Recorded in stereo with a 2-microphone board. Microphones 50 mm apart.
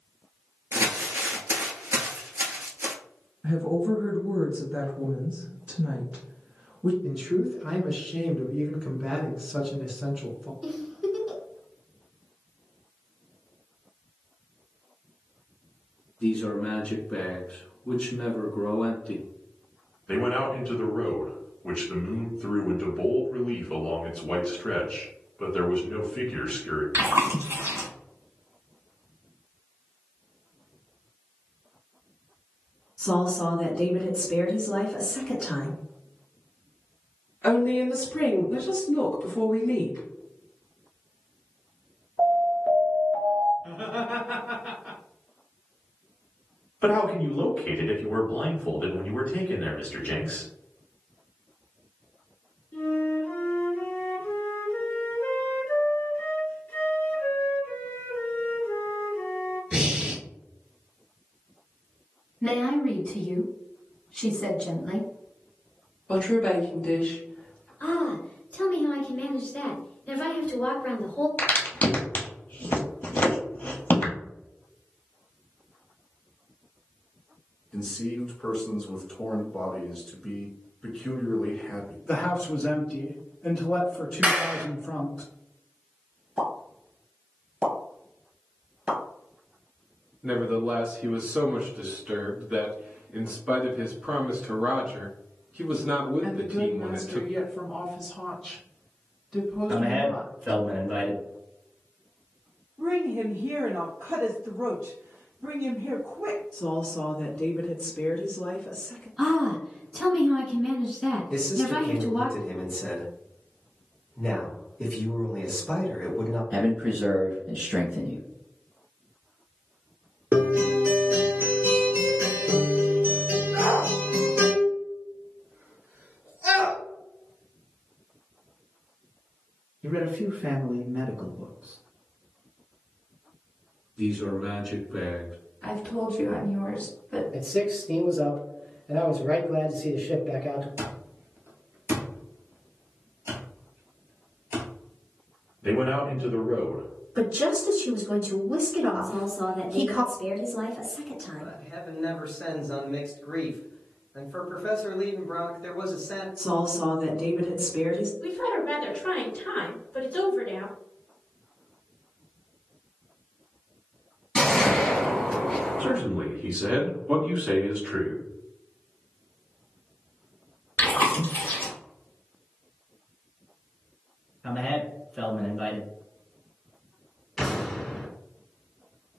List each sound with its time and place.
0.7 s crumpling: 60° right (ahead or behind), 1.0 m
3.4 s a woman speaking: 25° right (ahead or behind), 1.6 m
7.0 s a man speaking: 5° right (ahead or behind), 1.1 m
10.6 s a giggle: 5° right (ahead or behind), 0.9 m
16.2 s a man speaking: 30° left (ahead or behind), 1.1 m
20.1 s a man speaking: 25° left (ahead or behind), 1.2 m
26.9 s chewing: 85° right, 1.4 m
33.0 s a woman speaking: 20° left (ahead or behind), 1.2 m
37.4 s a woman speaking: 45° left (ahead or behind), 1.6 m
42.2 s an alarm: 30° right (ahead or behind), 1.0 m
43.6 s laughter: 20° right (ahead or behind), 1.6 m
46.8 s a man speaking: 35° left (ahead or behind), 1.5 m
52.7 s a flute: 45° left (ahead or behind), 1.6 m
59.7 s breathing: 20° right (ahead or behind), 1.0 m
62.4 s a woman speaking: 20° left (ahead or behind), 1.6 m
66.1 s a woman speaking: 30° left (ahead or behind), 1.7 m
67.8 s a woman speaking: 35° left (ahead or behind), 1.6 m
71.4 s a crack: 40° left (ahead or behind), 1.0 m
77.7 s a man speaking: 15° left (ahead or behind), 1.3 m
82.1 s a man speaking: 15° left (ahead or behind), 1.1 m
84.2 s a clap: 25° right (ahead or behind), 1.0 m
86.4 s a pop: 25° right (ahead or behind), 1.3 m
90.2 s a man speaking: 25° right (ahead or behind), 1.1 m
96.2 s a woman speaking: centre (ahead or behind), 1.4 m
99.7 s a man speaking: 25° right (ahead or behind), 1.7 m
102.8 s a woman speaking: 55° right (ahead or behind), 1.9 m
106.5 s a woman speaking: 25° left (ahead or behind), 1.1 m
109.2 s a woman speaking: 5° right (ahead or behind), 1.6 m
111.3 s a man speaking: 15° left (ahead or behind), 1.3 m
116.5 s a man speaking: 30° right (ahead or behind), 1.6 m
120.3 s a guitar: 50° right (ahead or behind), 1.9 m
123.5 s a shout: 50° right (ahead or behind), 1.9 m
129.8 s a man speaking: 40° right (ahead or behind), 1.7 m
134.0 s a man speaking: 5° right (ahead or behind), 1.2 m
135.6 s a woman speaking: 35° left (ahead or behind), 1.7 m
137.3 s a man speaking: 15° right (ahead or behind), 1.3 m
140.8 s an alarm clock: 60° right (ahead or behind), 1.0 m
145.6 s a man speaking: 35° right (ahead or behind), 1.7 m
147.2 s a woman speaking: 30° right (ahead or behind), 1.7 m
149.0 s a woman speaking: 5° right (ahead or behind), 1.1 m
151.4 s a man speaking: 15° left (ahead or behind), 1.4 m
156.4 s a woman speaking: 15° right (ahead or behind), 1.4 m
158.2 s a woman speaking: 35° left (ahead or behind), 1.5 m
164.3 s a whoosh: 15° left (ahead or behind), 1.3 m
165.8 s a man speaking: 35° right (ahead or behind), 1.6 m
170.8 s chewing: 45° left (ahead or behind), 1.3 m
174.4 s a man speaking: 5° left (ahead or behind), 1.2 m
177.4 s an explosion: 10° left (ahead or behind), 1.5 m